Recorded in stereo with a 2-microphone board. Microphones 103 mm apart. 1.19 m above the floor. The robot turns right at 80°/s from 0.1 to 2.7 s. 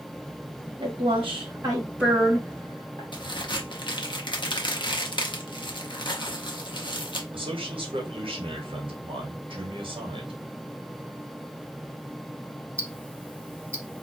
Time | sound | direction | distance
0.8 | a woman speaking | 60° right (ahead or behind) | 1.4 m
3.1 | a crack | 55° left (ahead or behind) | 0.9 m
7.3 | a man speaking | 60° right (ahead or behind) | 1.9 m
12.8 | ticking | 20° left (ahead or behind) | 0.9 m